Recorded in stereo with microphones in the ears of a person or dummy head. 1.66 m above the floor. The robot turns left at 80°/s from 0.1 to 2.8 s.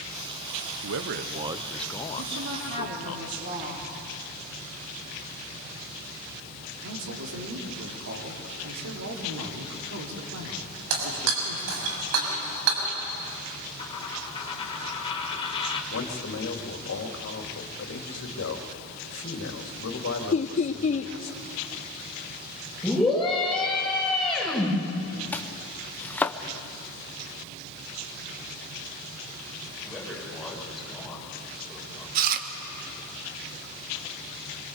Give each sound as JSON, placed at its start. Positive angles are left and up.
{"t": 0.8, "sound": "a man speaking", "azimuth_deg": -105, "distance_m": 0.9}
{"t": 2.2, "sound": "a woman speaking", "azimuth_deg": -85, "distance_m": 4.0}
{"t": 6.8, "sound": "a man speaking", "side_deg": -70, "distance_m": 4.0}
{"t": 10.9, "sound": "breaking glass", "side_deg": -80, "distance_m": 6.0}
{"t": 13.8, "sound": "a dropped coin", "side_deg": 25, "distance_m": 2.5}
{"t": 15.9, "sound": "a man speaking", "side_deg": 70, "distance_m": 3.5}
{"t": 20.3, "sound": "laughter", "side_deg": 35, "distance_m": 1.0}
{"t": 22.8, "sound": "a scream", "side_deg": 5, "distance_m": 9.0}
{"t": 25.3, "sound": "chopping", "side_deg": 10, "distance_m": 0.8}
{"t": 29.8, "sound": "a man speaking", "side_deg": 5, "distance_m": 8.5}
{"t": 32.1, "sound": "chewing", "side_deg": -50, "distance_m": 1.5}